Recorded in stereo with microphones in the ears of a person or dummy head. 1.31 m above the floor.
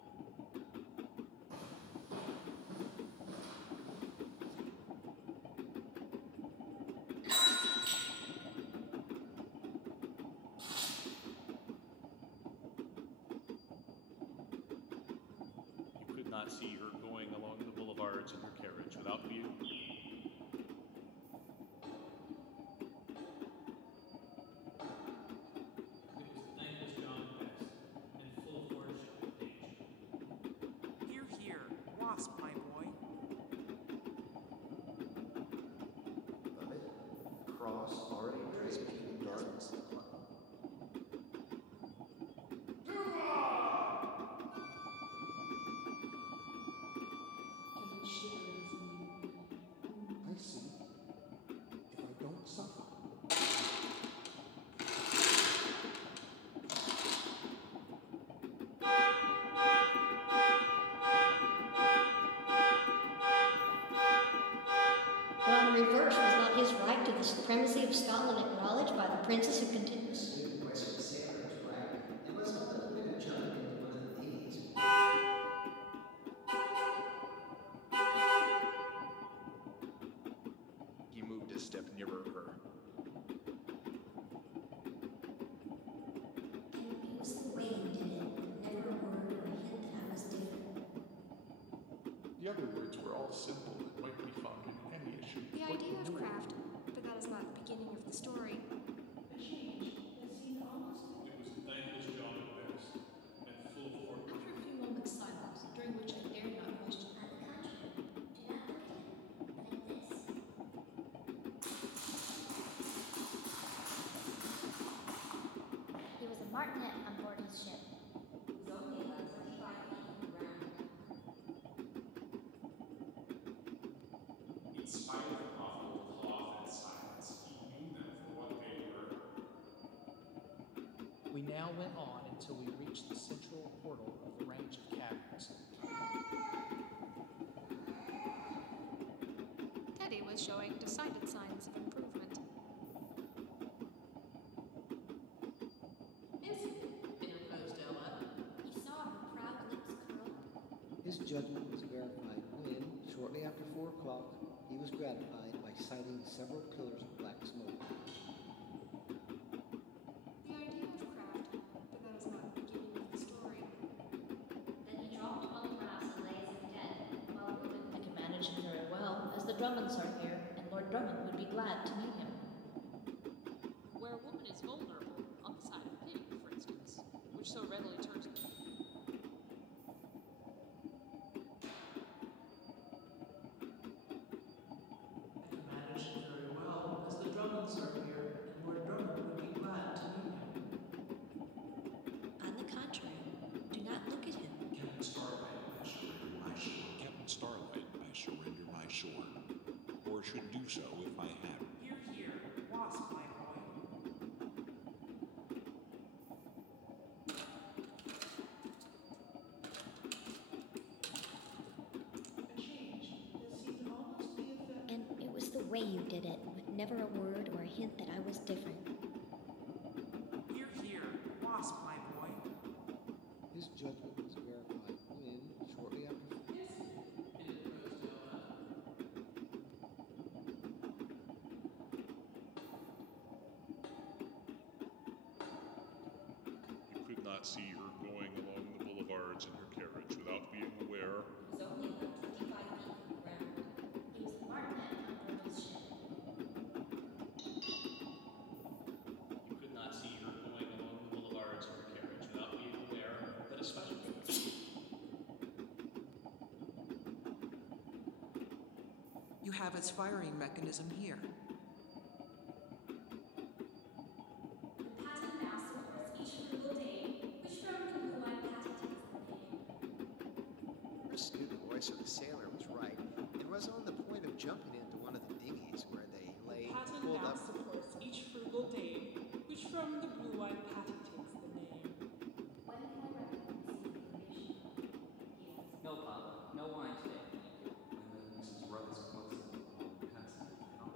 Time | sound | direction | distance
1.5 | footsteps | 35° right (ahead or behind) | 2 m
7.2 | a bell | 20° right (ahead or behind) | 3 m
10.6 | tearing paper | 25° right (ahead or behind) | 1.2 m
16.0 | a man speaking | 25° left (ahead or behind) | 0.5 m
19.6 | a bird | 80° right | 2.5 m
21.8 | dishes clattering | 30° left (ahead or behind) | 5.5 m
26.2 | a man speaking | 25° left (ahead or behind) | 3.5 m
31.1 | a woman speaking | 65° right (ahead or behind) | 0.6 m
36.5 | a man speaking | 15° left (ahead or behind) | 2 m
38.5 | a man speaking | 80° right | 1.8 m
42.9 | a shout | 35° right (ahead or behind) | 3 m
44.5 | a flute | 50° right (ahead or behind) | 4 m
47.8 | a woman speaking | 25° left (ahead or behind) | 3.5 m
50.2 | a man speaking | 30° right (ahead or behind) | 0.7 m
53.3 | crushing | 45° left (ahead or behind) | 1.2 m
58.8 | an alarm | 25° right (ahead or behind) | 4.5 m
65.5 | a woman speaking | 25° right (ahead or behind) | 1.6 m
70.0 | a man speaking | 90° right | 5.5 m
74.8 | a car horn | 25° right (ahead or behind) | 4 m
81.1 | a man speaking | centre (ahead or behind) | 0.6 m
86.7 | a woman speaking | 70° right (ahead or behind) | 3.5 m
92.4 | a man speaking | 30° right (ahead or behind) | 0.8 m
95.5 | a woman speaking | 70° left (ahead or behind) | 1.1 m
99.3 | a woman speaking | 20° left (ahead or behind) | 4.5 m
101.2 | a man speaking | 30° right (ahead or behind) | 3 m
104.3 | a woman speaking | 45° left (ahead or behind) | 2.5 m
107.1 | a woman speaking | 45° right (ahead or behind) | 4.5 m
111.6 | running footsteps | 45° right (ahead or behind) | 4 m
116.2 | a woman speaking | 20° left (ahead or behind) | 1.2 m
118.5 | a woman speaking | 5° right (ahead or behind) | 3.5 m
124.7 | a man speaking | 60° right (ahead or behind) | 6 m
131.3 | a man speaking | 25° left (ahead or behind) | 0.5 m
135.7 | a cat meowing | 75° right (ahead or behind) | 5 m
140.0 | a woman speaking | 90° right | 0.6 m
146.4 | a woman speaking | 80° left | 2 m
148.7 | a woman speaking | 25° left (ahead or behind) | 1.4 m
151.0 | a man speaking | 20° left (ahead or behind) | 0.9 m
157.8 | a drawer | 10° right (ahead or behind) | 3 m
160.4 | a woman speaking | 75° left (ahead or behind) | 2 m
164.8 | a woman speaking | 5° right (ahead or behind) | 4 m
167.9 | a woman speaking | 25° left (ahead or behind) | 1.6 m
174.0 | a woman speaking | 20° right (ahead or behind) | 0.5 m
178.4 | a microwave | 25° right (ahead or behind) | 2.5 m
181.6 | a gunshot | 55° right (ahead or behind) | 4.5 m
185.4 | a woman speaking | 80° right | 2.5 m
192.4 | a woman speaking | 35° right (ahead or behind) | 0.8 m
194.7 | a man speaking | 80° right | 4 m
197.0 | a man speaking | 35° right (ahead or behind) | 0.6 m
201.8 | a woman speaking | 45° right (ahead or behind) | 2 m
207.3 | a clunk | 35° right (ahead or behind) | 0.7 m
212.5 | a woman speaking | 10° left (ahead or behind) | 4.5 m
214.9 | a woman speaking | 35° left (ahead or behind) | 0.7 m
220.5 | a woman speaking | 70° right (ahead or behind) | 1.3 m
223.5 | a man speaking | 20° left (ahead or behind) | 0.6 m
226.5 | a woman speaking | 60° right (ahead or behind) | 2.5 m
232.6 | dishes clattering | 60° left (ahead or behind) | 1.8 m
236.9 | a man speaking | 40° right (ahead or behind) | 0.5 m
241.4 | a woman speaking | 30° left (ahead or behind) | 5.5 m
244.1 | a woman speaking | 55° right (ahead or behind) | 3 m
247.4 | cutlery clinking | 30° left (ahead or behind) | 1.5 m
249.4 | a man speaking | 30° left (ahead or behind) | 2.5 m
254.0 | a sneeze | 50° left (ahead or behind) | 1.5 m
259.4 | a woman speaking | 70° left (ahead or behind) | 0.7 m
264.8 | a woman speaking | 60° right (ahead or behind) | 4.5 m
271.1 | a man speaking | 75° left (ahead or behind) | 0.5 m
276.5 | a woman speaking | 30° right (ahead or behind) | 0.9 m
282.6 | a woman speaking | 10° right (ahead or behind) | 3.5 m
285.8 | a man speaking | 10° left (ahead or behind) | 1.3 m
288.0 | a man speaking | 5° left (ahead or behind) | 1.9 m